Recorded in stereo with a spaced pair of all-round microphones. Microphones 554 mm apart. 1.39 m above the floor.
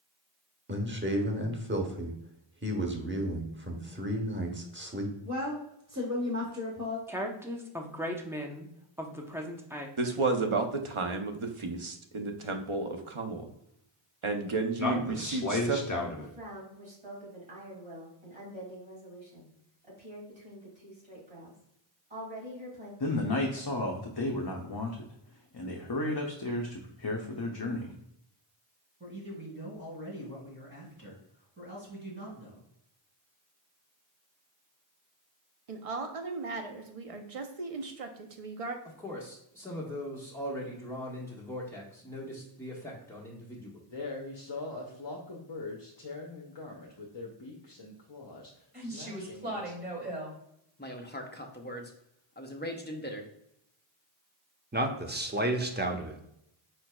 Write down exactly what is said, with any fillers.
Unshaven and filthy, he was reeling from three nights' sleep. "Well," said William after a pause, "characters of great men of the present age." This was about the time of the feast in the temple of Kamo, and Genji Not the slightest doubt of it. A frown, which spoke of an iron will and unbending resolution, appeared between the two straight brows. Already her plan. Then the knights saw that they were not wanted, and they hurried upstairs to prepare for their journey. For either we know already what we are after, or else we do not know. In all other matters, we are justly instructed to regard. Of course, some of those already drawn into the vortex noticed the effect on individuals. There he saw a flock of birds tearing a garment with their beaks and claws. And she was plotting no ill. My own heart caught the words. I was enraged and bitter. Not the slightest doubt of it.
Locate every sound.
0.7 s a man speaking: 20° right (ahead or behind), 0.8 m
5.2 s a woman speaking: 30° right (ahead or behind), 1.1 m
7.1 s a woman speaking: 5° right (ahead or behind), 0.7 m
10.0 s a man speaking: 60° right (ahead or behind), 0.7 m
14.8 s a man speaking: 35° left (ahead or behind), 0.7 m
16.2 s a woman speaking: 80° right, 2.5 m
23.0 s a man speaking: 45° left (ahead or behind), 0.6 m
29.0 s a man speaking: 20° right (ahead or behind), 2.5 m
35.7 s a woman speaking: 85° right, 0.8 m
38.9 s a man speaking: 5° left (ahead or behind), 1.3 m
43.9 s a man speaking: 50° left (ahead or behind), 0.7 m
48.7 s a woman speaking: 15° right (ahead or behind), 2 m
50.8 s a man speaking: 20° left (ahead or behind), 0.7 m
54.7 s a man speaking: 20° right (ahead or behind), 0.6 m